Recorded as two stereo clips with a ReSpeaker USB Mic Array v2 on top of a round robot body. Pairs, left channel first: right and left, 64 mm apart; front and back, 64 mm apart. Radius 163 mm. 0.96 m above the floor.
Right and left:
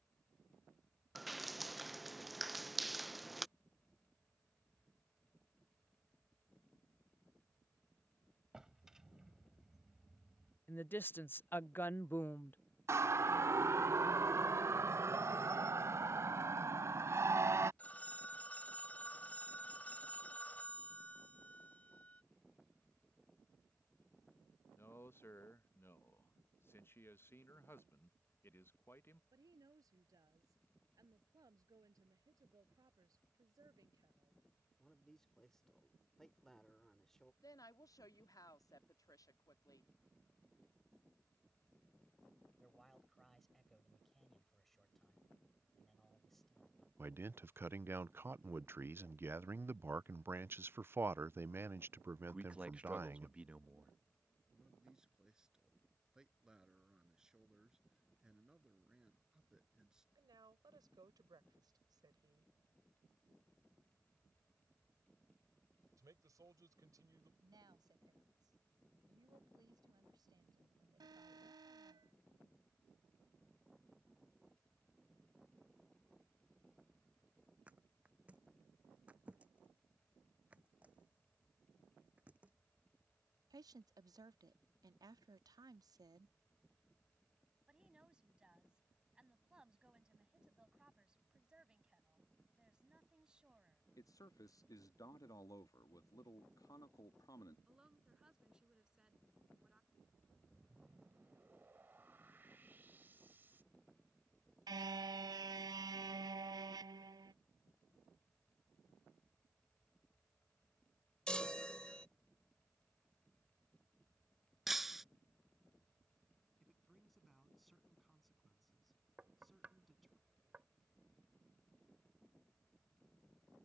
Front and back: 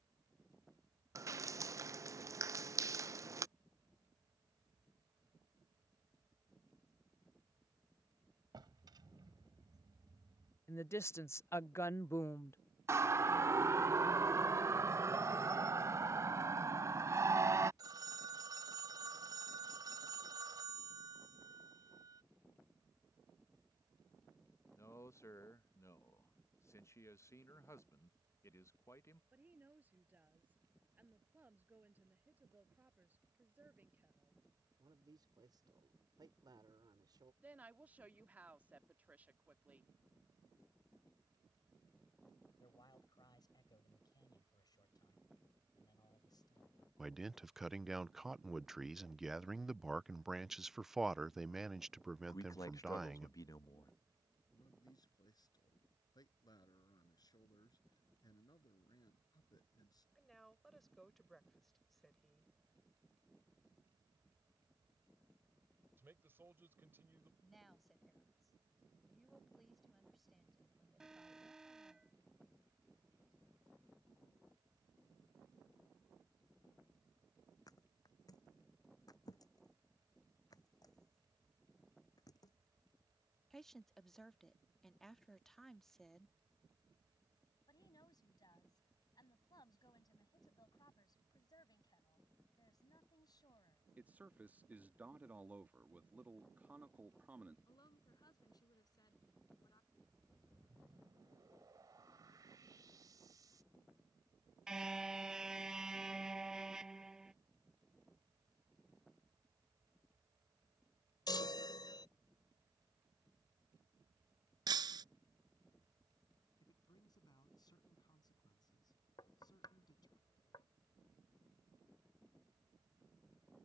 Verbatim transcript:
In the distance, a gun boomed. No, sir, no. Since she has seen her husband, it is quite imp- But he knows who does. And the plums go into Mehitable proper's preserving kettle. One of these places will plate ladder on his shoulder. Then I will show you how, said Patricia quickly. Their wild cries echoed in the canyon for a short time, and then all was still. By dint of cutting down cottonwood trees and gathering the bark and branches for fodder, they managed to prevent them from dying. Would be no more. One of these placed a plate ladder on his shoulders, and another ran up it and... And now let us go to breakfast, said he. To make the soldiers continue the... Now, said Pericles, you will please to understand something that if I left alone... Patience observed it, and after a time said, But he knows who does, and the plums go into Mehitable proper's preserving kettle. There's nothing surer. Its surface is dotted all over with little conical prominent... Alone with her husband, she would have said, what I...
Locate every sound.
1.1 s dripping: straight behind
8.5 s a drawer: 170° left
10.7 s a woman speaking: 40° right
12.9 s a siren: 135° left
17.8 s a phone ringing: 160° right
24.8 s a man speaking: 40° right
29.3 s a woman speaking: 115° left
34.8 s a man speaking: 175° right
37.4 s a woman speaking: 115° right
42.6 s a man speaking: 5° right
47.0 s a man speaking: 100° left
52.3 s a man speaking: 20° left
54.5 s a man speaking: 10° left
60.1 s a woman speaking: 85° left
66.0 s a man speaking: 120° left
67.4 s a woman speaking: 90° left
71.0 s an alarm: 100° left
77.7 s a thud: 20° left
83.5 s a woman speaking: 85° left
87.7 s a woman speaking: 15° left
94.0 s a man speaking: 115° right
97.7 s a woman speaking: 10° left
99.9 s a whoosh: 150° left
104.7 s a car horn: 100° left
111.3 s a chime: 15° right
114.7 s breaking glass: 175° left
116.6 s a man speaking: straight ahead
119.2 s knocking: 20° left